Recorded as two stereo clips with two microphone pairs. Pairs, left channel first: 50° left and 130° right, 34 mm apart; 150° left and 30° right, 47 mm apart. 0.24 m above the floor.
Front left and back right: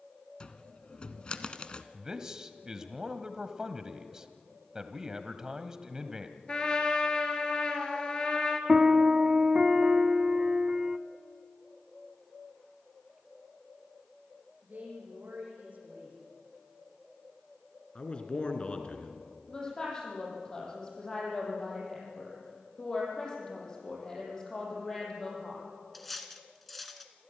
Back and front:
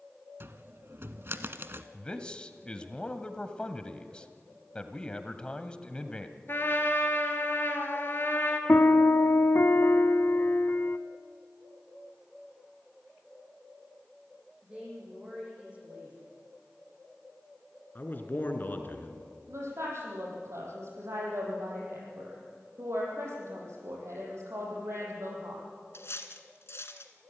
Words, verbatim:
This is one of the profundities that we advertised in advance. Vainglory is waiting. I was born unto him. The most fashionable of the clubs was presided over by an emperor, who wore a crescent on his forehead and was called the Grand Mohawk.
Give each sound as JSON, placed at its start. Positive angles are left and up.
{"t": 0.4, "sound": "a cupboard door", "azimuth_deg": -5, "distance_m": 1.0}
{"t": 1.9, "sound": "a man speaking", "azimuth_deg": 180, "distance_m": 1.3}
{"t": 6.5, "sound": "a trumpet", "azimuth_deg": 110, "distance_m": 2.5}
{"t": 8.7, "sound": "a piano", "azimuth_deg": 160, "distance_m": 0.8}
{"t": 14.6, "sound": "a woman speaking", "azimuth_deg": -95, "distance_m": 8.5}
{"t": 17.9, "sound": "a man speaking", "azimuth_deg": 105, "distance_m": 2.5}
{"t": 19.5, "sound": "a woman speaking", "azimuth_deg": -20, "distance_m": 8.0}
{"t": 25.9, "sound": "cutlery clinking", "azimuth_deg": 135, "distance_m": 1.7}